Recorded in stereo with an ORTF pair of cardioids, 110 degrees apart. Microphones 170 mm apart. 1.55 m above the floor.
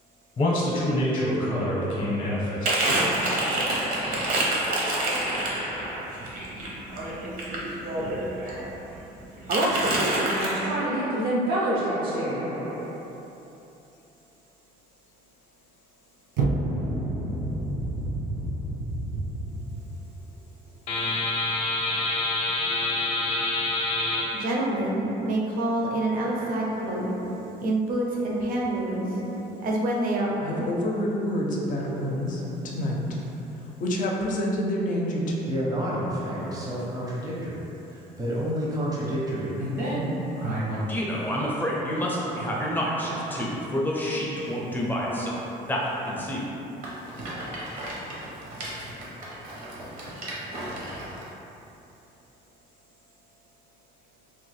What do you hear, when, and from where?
0.4 s a man speaking: 35° left, 0.8 m
2.6 s crumpling: 60° right, 0.8 m
9.5 s a woman speaking: 60° right, 0.5 m
16.4 s an explosion: 70° right, 1.1 m
20.9 s a buzzer: 50° left, 0.5 m
24.3 s a woman speaking: 55° right, 0.6 m
30.4 s a woman speaking: 55° left, 0.5 m
35.5 s a man speaking: 25° right, 0.6 m
39.6 s a man speaking: 60° right, 0.8 m
40.9 s a man speaking: 10° left, 0.6 m
46.8 s a rattle: 55° right, 0.8 m